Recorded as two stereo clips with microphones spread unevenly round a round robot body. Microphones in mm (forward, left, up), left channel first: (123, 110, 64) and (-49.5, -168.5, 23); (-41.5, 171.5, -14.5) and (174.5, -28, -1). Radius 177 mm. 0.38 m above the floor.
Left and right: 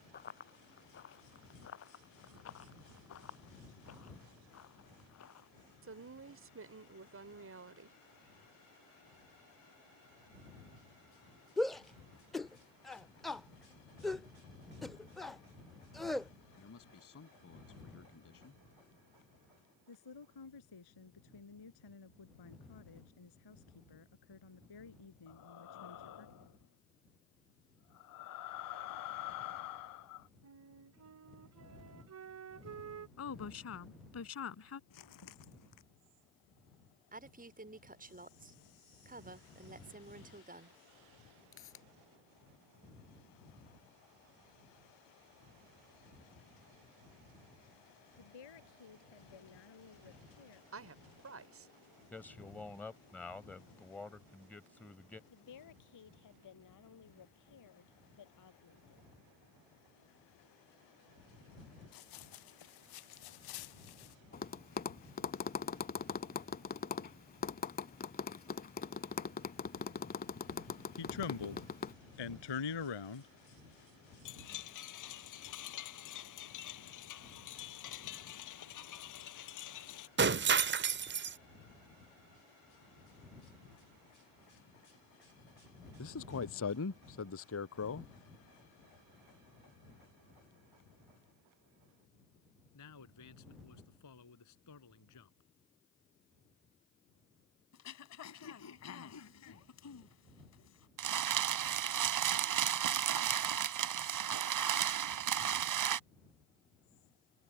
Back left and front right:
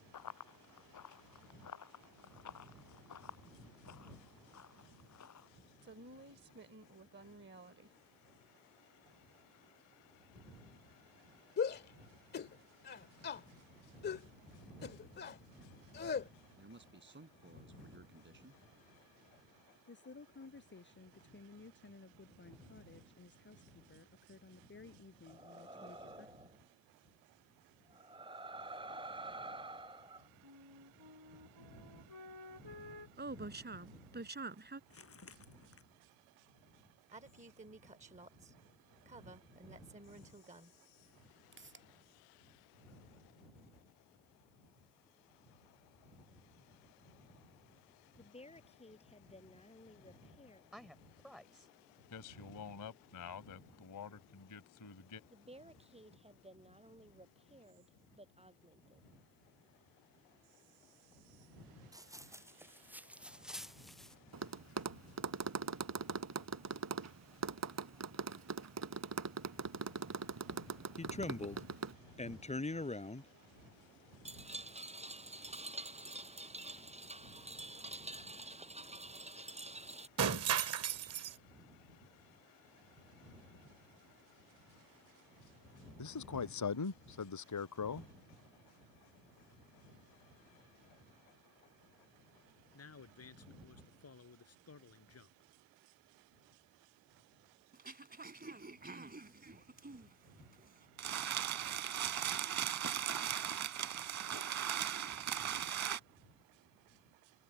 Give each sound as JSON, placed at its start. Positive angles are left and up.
{"t": 0.1, "sound": "running footsteps", "azimuth_deg": 120}
{"t": 5.8, "sound": "a woman speaking", "azimuth_deg": -95}
{"t": 11.6, "sound": "a shout", "azimuth_deg": 155}
{"t": 16.6, "sound": "a man speaking", "azimuth_deg": 10}
{"t": 19.9, "sound": "a woman speaking", "azimuth_deg": 85}
{"t": 25.3, "sound": "breathing", "azimuth_deg": 30}
{"t": 30.4, "sound": "a flute", "azimuth_deg": -80}
{"t": 33.2, "sound": "a woman speaking", "azimuth_deg": 15}
{"t": 34.9, "sound": "crumpling", "azimuth_deg": 95}
{"t": 37.1, "sound": "a woman speaking", "azimuth_deg": -95}
{"t": 41.5, "sound": "a pop", "azimuth_deg": 5}
{"t": 48.2, "sound": "a woman speaking", "azimuth_deg": 70}
{"t": 50.7, "sound": "a woman speaking", "azimuth_deg": -130}
{"t": 52.1, "sound": "a man speaking", "azimuth_deg": 145}
{"t": 55.3, "sound": "a woman speaking", "azimuth_deg": 25}
{"t": 61.9, "sound": "running footsteps", "azimuth_deg": 35}
{"t": 64.3, "sound": "tapping", "azimuth_deg": -5}
{"t": 71.0, "sound": "a man speaking", "azimuth_deg": 70}
{"t": 74.2, "sound": "a chime", "azimuth_deg": 25}
{"t": 80.2, "sound": "breaking glass", "azimuth_deg": -80}
{"t": 86.0, "sound": "a man speaking", "azimuth_deg": 115}
{"t": 92.7, "sound": "a man speaking", "azimuth_deg": 100}
{"t": 97.7, "sound": "throat clearing", "azimuth_deg": 15}
{"t": 101.0, "sound": "crumpling", "azimuth_deg": -95}